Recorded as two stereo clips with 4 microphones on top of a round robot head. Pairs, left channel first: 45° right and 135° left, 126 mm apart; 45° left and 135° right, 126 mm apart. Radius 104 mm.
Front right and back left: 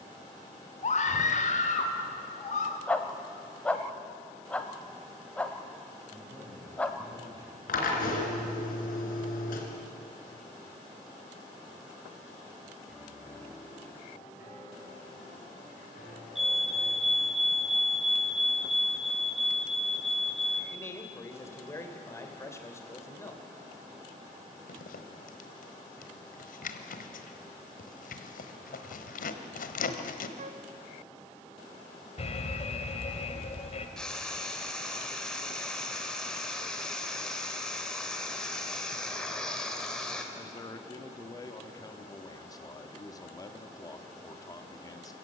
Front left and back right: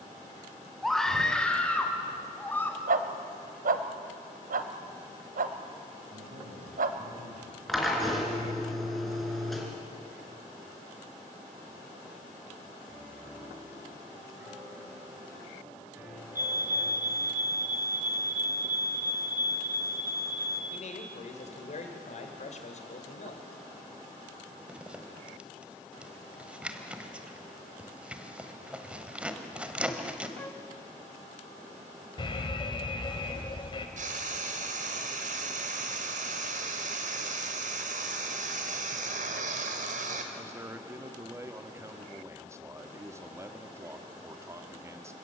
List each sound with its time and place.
0.8 s a scream: 45° right, 1.9 m; by 2.8 s 30° right, 3 m
2.9 s a dog barking: 125° right, 1.0 m
6.1 s a man speaking: 115° right, 3.5 m
7.7 s a drill: 45° right, 4 m
12.9 s a piano: 65° right, 7 m
16.4 s a fire alarm: 140° right, 2 m
20.7 s a man speaking: 20° left, 2 m
24.7 s a zipper: 55° right, 1.3 m
30.4 s a flute: 120° left, 1.0 m
32.2 s an alarm: 5° right, 1.8 m
34.0 s frying: 130° right, 2 m
40.3 s a man speaking: 80° right, 1.5 m